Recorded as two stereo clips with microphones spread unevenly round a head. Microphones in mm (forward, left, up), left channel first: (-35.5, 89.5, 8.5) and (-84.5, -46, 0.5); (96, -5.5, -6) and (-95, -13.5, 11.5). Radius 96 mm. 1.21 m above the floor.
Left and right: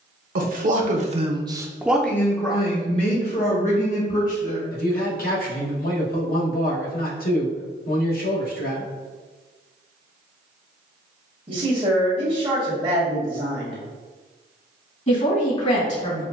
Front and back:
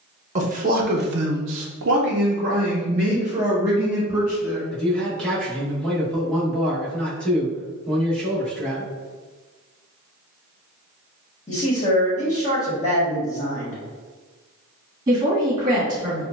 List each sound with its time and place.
0.3 s a man speaking: 125° right, 0.9 m; by 4.6 s 105° left, 1.7 m
4.7 s a man speaking: 85° left, 1.2 m
11.5 s a man speaking: 50° right, 1.3 m
15.1 s a woman speaking: 110° left, 1.6 m